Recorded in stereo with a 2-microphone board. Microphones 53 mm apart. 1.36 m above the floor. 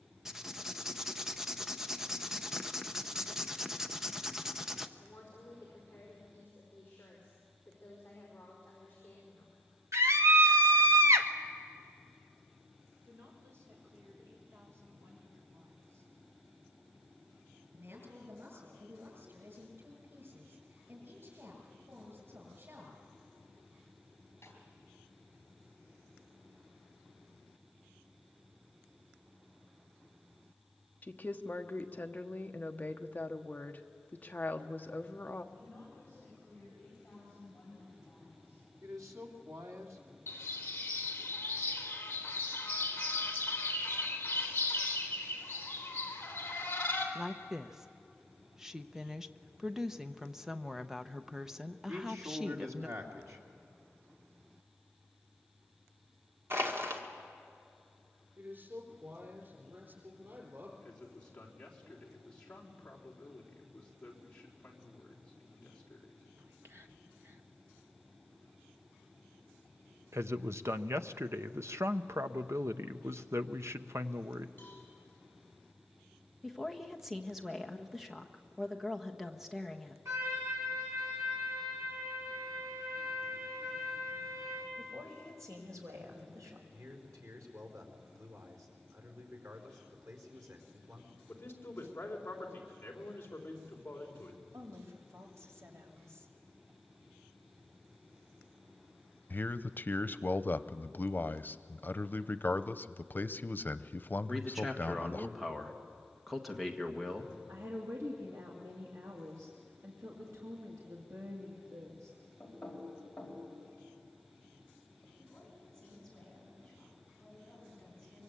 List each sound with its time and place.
0.2 s writing: 10° right (ahead or behind), 0.9 m
5.0 s a woman speaking: 35° left (ahead or behind), 5 m
9.9 s a scream: 65° right (ahead or behind), 1.5 m
13.0 s a woman speaking: 55° right (ahead or behind), 7 m
17.7 s a woman speaking: 50° right (ahead or behind), 6.5 m
24.4 s a snare drum: 50° left (ahead or behind), 4 m
31.0 s a woman speaking: 35° left (ahead or behind), 1.2 m
35.5 s a woman speaking: 25° left (ahead or behind), 9 m
38.8 s a man speaking: 70° right (ahead or behind), 3 m
40.3 s a bird: 35° left (ahead or behind), 3.5 m
47.1 s a woman speaking: 10° right (ahead or behind), 0.8 m
51.9 s a man speaking: 70° right (ahead or behind), 2.5 m
56.5 s crushing: 55° right (ahead or behind), 2 m
58.4 s a man speaking: 45° right (ahead or behind), 4 m
60.8 s a man speaking: 25° left (ahead or behind), 4 m
66.4 s whispering: 50° right (ahead or behind), 1.4 m
70.1 s a man speaking: 60° right (ahead or behind), 0.8 m
74.6 s a cowbell: 35° left (ahead or behind), 9.5 m
76.4 s a woman speaking: 5° right (ahead or behind), 1.5 m
80.0 s a trumpet: 80° right, 7 m
84.8 s a woman speaking: 80° right, 5 m
86.7 s a man speaking: 70° right (ahead or behind), 4.5 m
91.3 s a man speaking: 40° left (ahead or behind), 4 m
94.5 s a woman speaking: 65° right (ahead or behind), 3 m
99.3 s a man speaking: 40° left (ahead or behind), 0.6 m
104.3 s a man speaking: centre (ahead or behind), 1.9 m
107.5 s a woman speaking: 80° right, 2.5 m
112.4 s knocking: 20° left (ahead or behind), 5.5 m
115.2 s a woman speaking: 20° left (ahead or behind), 9.5 m